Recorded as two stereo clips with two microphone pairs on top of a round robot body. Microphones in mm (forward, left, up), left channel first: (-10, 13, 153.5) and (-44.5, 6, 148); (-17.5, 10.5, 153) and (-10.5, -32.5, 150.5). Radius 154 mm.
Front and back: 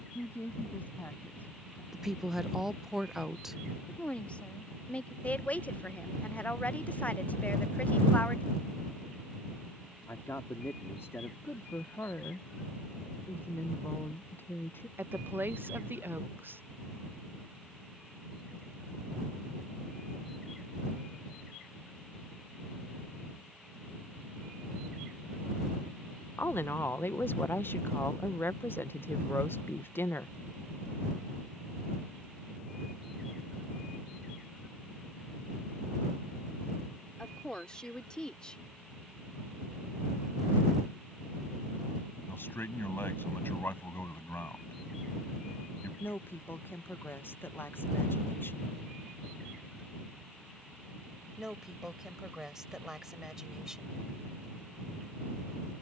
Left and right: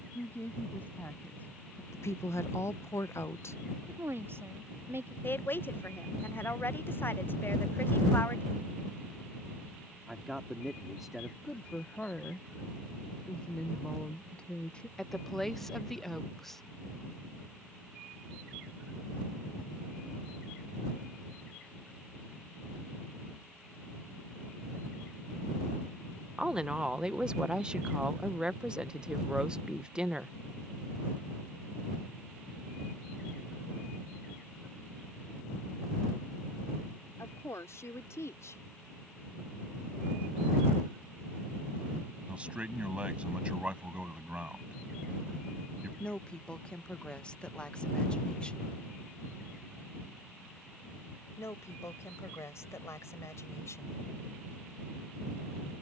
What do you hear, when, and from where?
0.1 s a woman speaking: 50° left
1.9 s a woman speaking: 115° left
3.9 s a woman speaking: 45° right
5.2 s a woman speaking: 60° left
10.1 s a man speaking: 5° left
11.4 s a woman speaking: 30° left
15.0 s a woman speaking: 175° right
26.4 s a woman speaking: 10° right
37.2 s a woman speaking: 80° left
42.3 s a man speaking: 15° right
46.0 s a woman speaking: 30° left
51.4 s a woman speaking: 115° left